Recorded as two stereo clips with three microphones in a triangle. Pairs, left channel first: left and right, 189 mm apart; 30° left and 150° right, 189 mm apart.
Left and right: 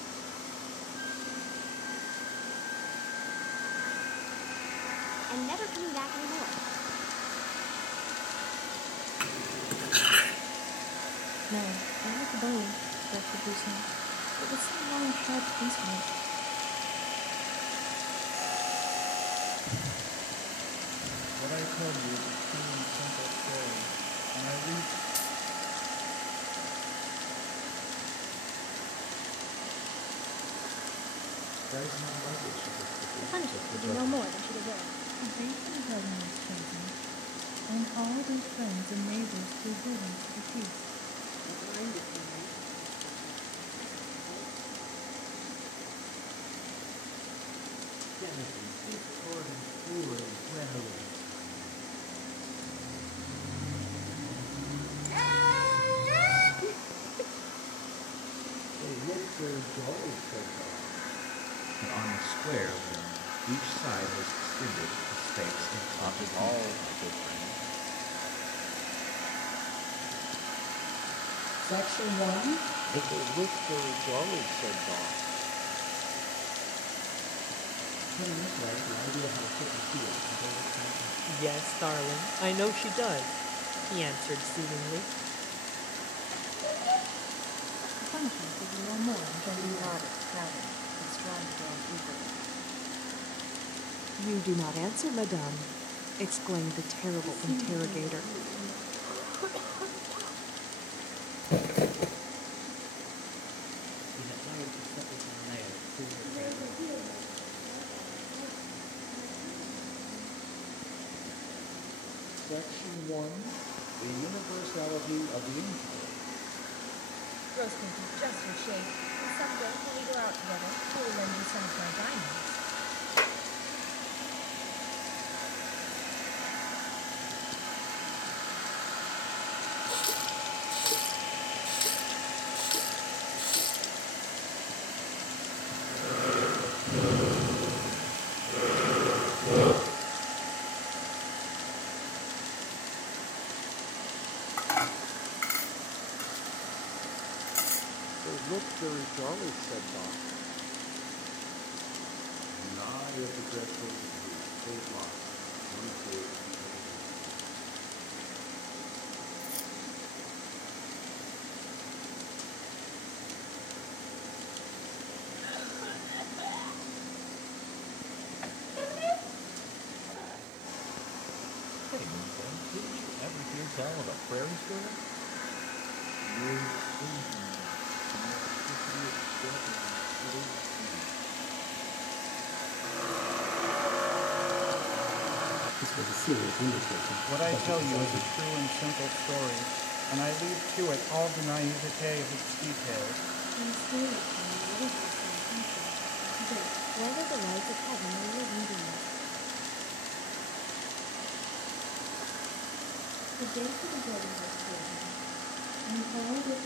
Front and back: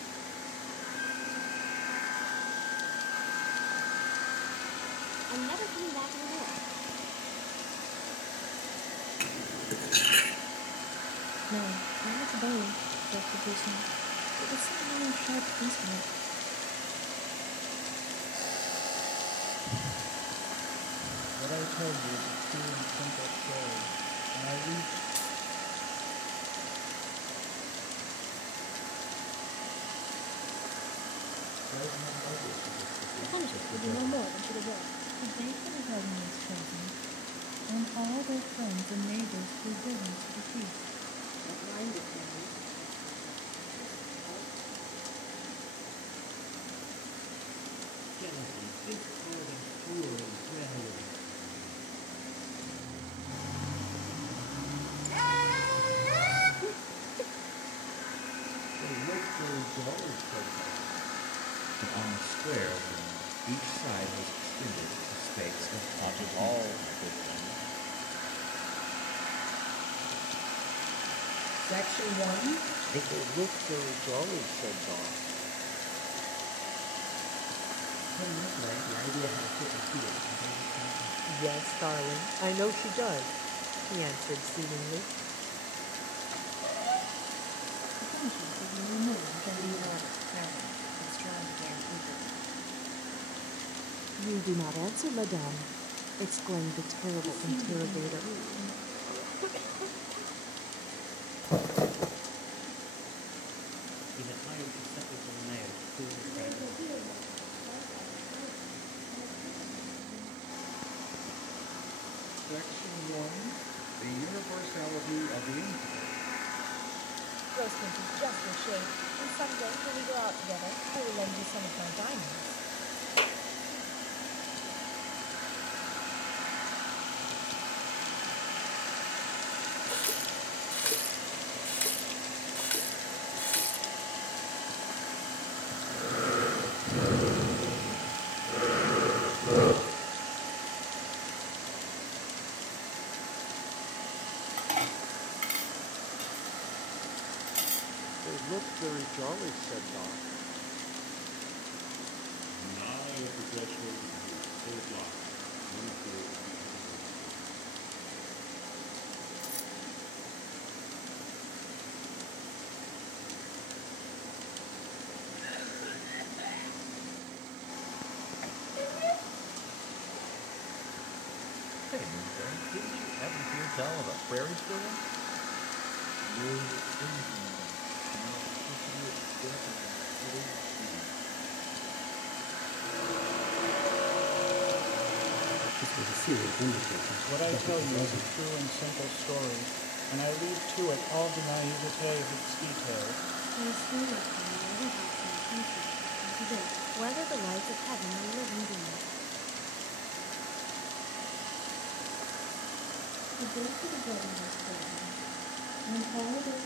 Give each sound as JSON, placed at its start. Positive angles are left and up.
{"t": 0.9, "sound": "a flute", "azimuth_deg": 75, "distance_m": 5.0}
{"t": 5.3, "sound": "a woman speaking", "azimuth_deg": -175, "distance_m": 1.2}
{"t": 9.2, "sound": "cutlery clinking", "azimuth_deg": -5, "distance_m": 2.5}
{"t": 11.5, "sound": "a woman speaking", "azimuth_deg": -120, "distance_m": 2.0}
{"t": 18.3, "sound": "a buzzer", "azimuth_deg": -35, "distance_m": 3.5}
{"t": 19.7, "sound": "breathing", "azimuth_deg": -65, "distance_m": 3.0}
{"t": 21.4, "sound": "a man speaking", "azimuth_deg": -100, "distance_m": 1.9}
{"t": 25.1, "sound": "a dropped coin", "azimuth_deg": 125, "distance_m": 1.6}
{"t": 31.7, "sound": "a man speaking", "azimuth_deg": 5, "distance_m": 6.5}
{"t": 33.2, "sound": "a woman speaking", "azimuth_deg": -10, "distance_m": 1.2}
{"t": 35.2, "sound": "a woman speaking", "azimuth_deg": -105, "distance_m": 2.5}
{"t": 41.4, "sound": "a woman speaking", "azimuth_deg": 65, "distance_m": 5.5}
{"t": 48.2, "sound": "a man speaking", "azimuth_deg": -15, "distance_m": 5.0}
{"t": 52.6, "sound": "a siren", "azimuth_deg": -90, "distance_m": 4.5}
{"t": 56.6, "sound": "laughter", "azimuth_deg": 100, "distance_m": 1.2}
{"t": 58.8, "sound": "a man speaking", "azimuth_deg": 20, "distance_m": 8.0}
{"t": 61.8, "sound": "a man speaking", "azimuth_deg": -5, "distance_m": 6.0}
{"t": 66.0, "sound": "a man speaking", "azimuth_deg": -105, "distance_m": 2.5}
{"t": 71.6, "sound": "a man speaking", "azimuth_deg": 25, "distance_m": 8.5}
{"t": 73.1, "sound": "a man speaking", "azimuth_deg": -125, "distance_m": 1.5}
{"t": 78.2, "sound": "a man speaking", "azimuth_deg": 35, "distance_m": 3.0}
{"t": 81.3, "sound": "a woman speaking", "azimuth_deg": 175, "distance_m": 0.8}
{"t": 86.3, "sound": "a squeak", "azimuth_deg": 55, "distance_m": 2.5}
{"t": 88.0, "sound": "a woman speaking", "azimuth_deg": 5, "distance_m": 3.0}
{"t": 89.5, "sound": "a woman speaking", "azimuth_deg": -155, "distance_m": 1.3}
{"t": 94.2, "sound": "a woman speaking", "azimuth_deg": 175, "distance_m": 0.9}
{"t": 97.2, "sound": "a woman speaking", "azimuth_deg": -30, "distance_m": 6.5}
{"t": 99.0, "sound": "a cough", "azimuth_deg": -140, "distance_m": 1.6}
{"t": 101.4, "sound": "crumpling", "azimuth_deg": 100, "distance_m": 0.8}
{"t": 104.2, "sound": "a man speaking", "azimuth_deg": -60, "distance_m": 7.0}
{"t": 106.2, "sound": "a woman speaking", "azimuth_deg": -95, "distance_m": 8.5}
{"t": 112.4, "sound": "a man speaking", "azimuth_deg": 30, "distance_m": 5.5}
{"t": 117.6, "sound": "a woman speaking", "azimuth_deg": -100, "distance_m": 1.6}
{"t": 123.2, "sound": "a clap", "azimuth_deg": 40, "distance_m": 1.3}
{"t": 129.9, "sound": "a running tap", "azimuth_deg": 100, "distance_m": 0.8}
{"t": 135.7, "sound": "breathing", "azimuth_deg": -45, "distance_m": 8.0}
{"t": 144.6, "sound": "dishes clattering", "azimuth_deg": 165, "distance_m": 1.1}
{"t": 148.2, "sound": "a man speaking", "azimuth_deg": 130, "distance_m": 0.8}
{"t": 152.5, "sound": "a man speaking", "azimuth_deg": -20, "distance_m": 4.5}
{"t": 159.4, "sound": "keys jangling", "azimuth_deg": -130, "distance_m": 3.5}
{"t": 165.4, "sound": "a cough", "azimuth_deg": -150, "distance_m": 2.0}
{"t": 168.4, "sound": "a squeak", "azimuth_deg": 0, "distance_m": 1.2}
{"t": 171.9, "sound": "a man speaking", "azimuth_deg": -65, "distance_m": 2.0}
{"t": 176.2, "sound": "a man speaking", "azimuth_deg": 50, "distance_m": 4.0}
{"t": 182.8, "sound": "a squeak", "azimuth_deg": -5, "distance_m": 0.8}
{"t": 185.8, "sound": "a man speaking", "azimuth_deg": 15, "distance_m": 8.0}
{"t": 187.3, "sound": "a man speaking", "azimuth_deg": -15, "distance_m": 1.9}
{"t": 193.6, "sound": "a woman speaking", "azimuth_deg": -45, "distance_m": 5.5}
{"t": 196.9, "sound": "a woman speaking", "azimuth_deg": 115, "distance_m": 1.1}
{"t": 203.4, "sound": "a woman speaking", "azimuth_deg": -40, "distance_m": 6.5}